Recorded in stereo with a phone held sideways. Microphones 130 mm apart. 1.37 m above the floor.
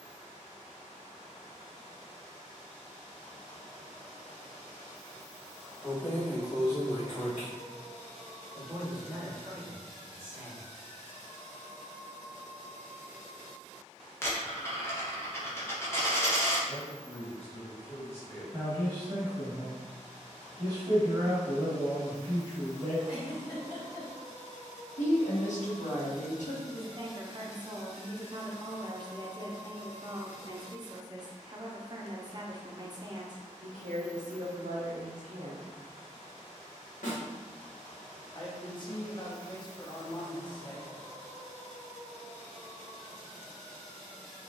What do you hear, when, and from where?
5.8 s keys jangling: 25° left (ahead or behind), 1.7 m; by 7.5 s 65° left (ahead or behind), 1.8 m
8.5 s a man speaking: 10° right (ahead or behind), 1.3 m
14.2 s a dropped coin: 20° left (ahead or behind), 0.7 m
16.7 s a man speaking: 15° left (ahead or behind), 2.0 m
18.5 s a man speaking: 30° right (ahead or behind), 1.2 m
23.1 s a giggle: 60° left (ahead or behind), 1.8 m
25.0 s a woman speaking: 70° left (ahead or behind), 0.9 m
26.7 s a woman speaking: 35° right (ahead or behind), 0.5 m
33.6 s a woman speaking: 70° right (ahead or behind), 0.7 m
37.0 s a snare drum: 80° left, 1.0 m
38.4 s a man speaking: 35° left (ahead or behind), 0.6 m